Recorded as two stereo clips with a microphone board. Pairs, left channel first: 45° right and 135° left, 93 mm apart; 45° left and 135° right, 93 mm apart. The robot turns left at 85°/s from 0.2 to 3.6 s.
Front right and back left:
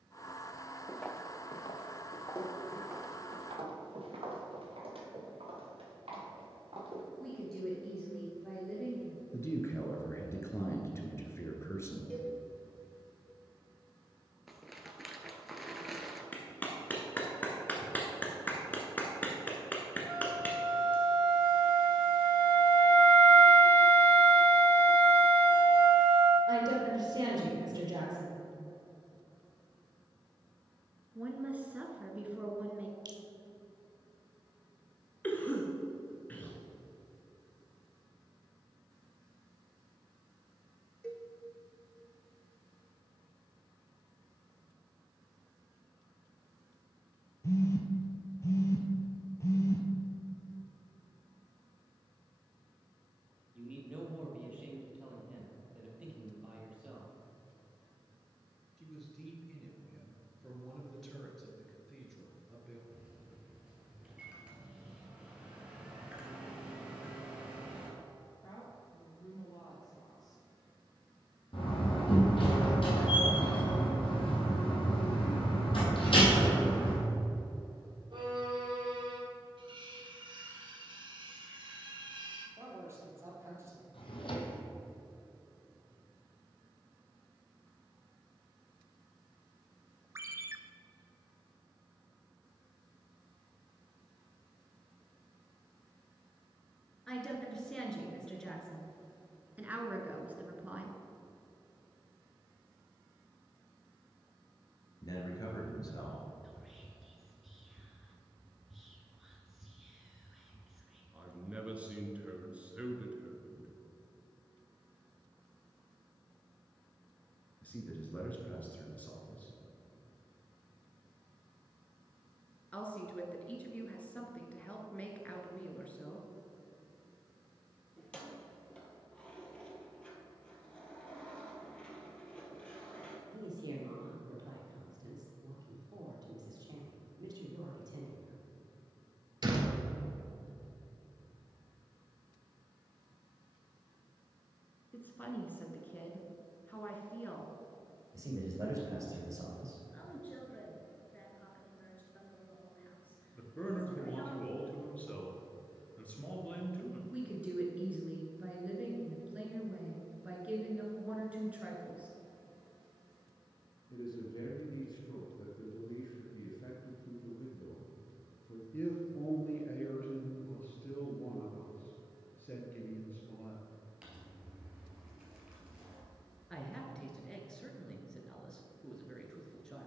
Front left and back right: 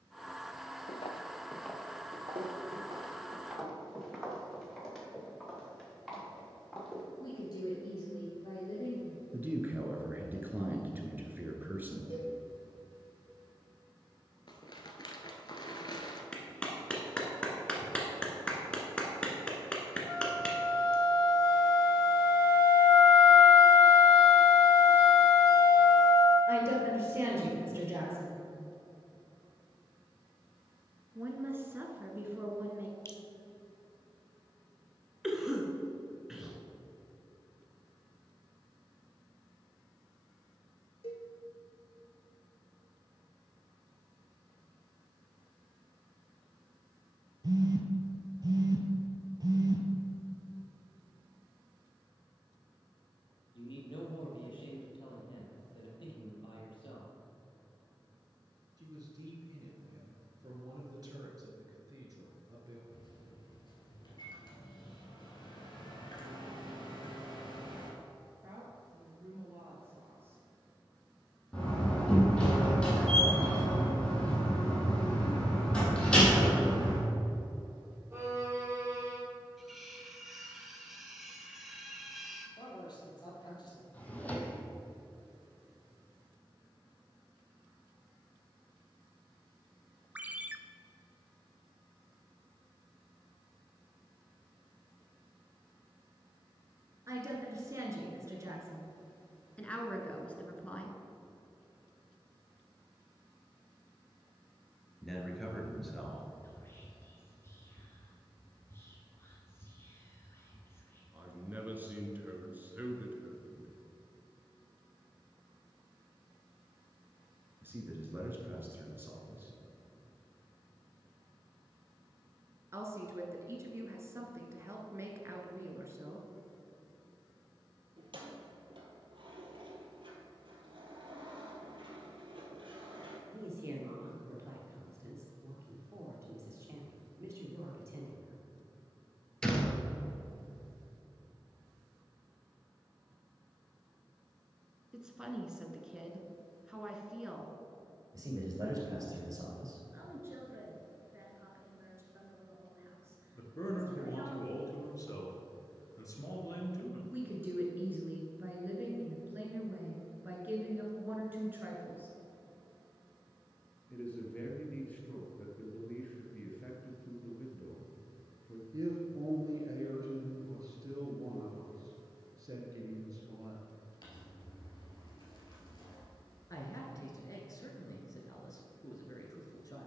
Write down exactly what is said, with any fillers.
We could do it easily by living. The Duke, however, had declined to interfere personally. I don't understand you, Mister Jackson. One must suffer before one may... You need no more be ashamed of telling him than of thinking it by yourself. He was deep in him from one of the turrets of the cathedral, a building. Out in the Remoulade sauce. Butler spits out punches the pie. I don't understand you, Mister Jackson. An hour ago was the reply. Ned recovered himself. I've never seen Toad so determined. I see that his letters passed through this office. I'll see to it that each of you has something to help make out a meal or so. He's here, Mama, replied Constance, walking forward to Missus Channing. Mister York attended her. It's funny, said the kid, how I feel. I see that his letters passed through this office. Oh, children, Grandpapa emerged from the little old house. But Bernard will want you all to himself, and small blame to him. We could do it easily by living in a plainer way, by giving up one or two trifles. It is a very neat stroke that the release should be effected through the window. For if only Ayrton was still one of us, said Gideon Spilett. I have tasted eggs, certainly, said Alice, who was a very truthful child.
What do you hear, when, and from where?
0.9 s footsteps: 55° left, 0.9 m; by 7.0 s 125° left, 5 m
7.2 s a woman speaking: 40° left, 2.0 m
9.3 s a man speaking: 80° right, 1.3 m
12.1 s a cowbell: 35° left, 2.5 m
14.5 s a rattle: 45° left, 1.0 m
16.3 s a clap: 15° right, 1.4 m
20.1 s a flute: 90° right, 2.5 m
26.5 s a woman speaking: 165° left, 2.5 m
31.1 s a woman speaking: 170° right, 1.2 m
33.0 s dripping: 100° left, 0.9 m
35.2 s a cough: 60° right, 1.2 m
41.0 s a cowbell: 35° left, 1.2 m
47.4 s a phone buzzing: 100° right, 1.0 m
53.5 s a man speaking: 60° left, 2.5 m
58.8 s a man speaking: 130° right, 1.8 m
62.9 s a microwave: 60° left, 2 m
68.4 s a woman speaking: 75° right, 2 m
71.5 s a door slam: 35° right, 2.5 m
78.1 s a violin: 160° left, 2.5 m
79.6 s cutlery clinking: 140° left, 1.4 m
82.6 s a man speaking: 80° left, 3 m
83.9 s a drawer: 30° right, 1.2 m
90.2 s a ringtone: 160° left, 0.6 m
97.1 s a woman speaking: 120° right, 1.9 m
99.6 s a woman speaking: 95° left, 1.1 m
105.0 s a man speaking: 45° right, 1.8 m
106.4 s whispering: 50° left, 1.7 m
111.1 s a man speaking: 170° right, 1.2 m
117.6 s a man speaking: 100° right, 1.5 m
122.7 s a woman speaking: 105° right, 1.3 m
128.0 s keys jangling: 120° right, 1.6 m
133.3 s a woman speaking: 165° left, 2.5 m
139.4 s a door slam: 125° left, 1.6 m
144.9 s a woman speaking: 70° right, 1.1 m
148.1 s a man speaking: straight behind, 2.5 m
149.9 s a woman speaking: 100° right, 1.7 m
153.3 s a man speaking: 20° left, 1.5 m
157.1 s a woman speaking: 170° right, 1.8 m
163.9 s a man speaking: 25° right, 1.8 m
168.7 s a man speaking: 105° right, 1.9 m
174.0 s crumpling: 60° left, 2.5 m
176.5 s a man speaking: 35° left, 1.5 m